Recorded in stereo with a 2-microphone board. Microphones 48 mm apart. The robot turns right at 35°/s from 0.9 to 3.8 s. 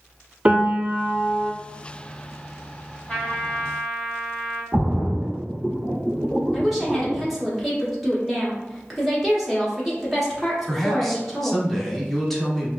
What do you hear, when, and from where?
0.5 s a piano: 20° right (ahead or behind), 0.5 m; by 1.5 s 5° right (ahead or behind), 0.5 m
3.1 s a trumpet: 15° left (ahead or behind), 1.9 m; by 4.6 s 5° right (ahead or behind), 1.9 m
4.7 s a splash: 5° left (ahead or behind), 1.3 m
6.5 s a woman speaking: 5° right (ahead or behind), 1.1 m
10.7 s a man speaking: 5° left (ahead or behind), 0.8 m